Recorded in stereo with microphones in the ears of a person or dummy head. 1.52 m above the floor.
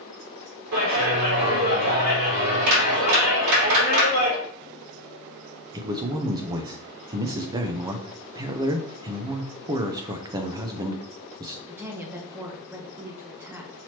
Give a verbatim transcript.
It was a woman's voice, and Missus Barrymore, paler and more horror-struck than her husband, was... The companion then formed, ready to lead to attack.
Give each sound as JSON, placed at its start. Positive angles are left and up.
{"t": 0.7, "sound": "a clap", "side_deg": -85, "distance_m": 2.0}
{"t": 5.7, "sound": "a man speaking", "side_deg": -25, "distance_m": 0.6}
{"t": 11.7, "sound": "a woman speaking", "side_deg": -10, "distance_m": 0.8}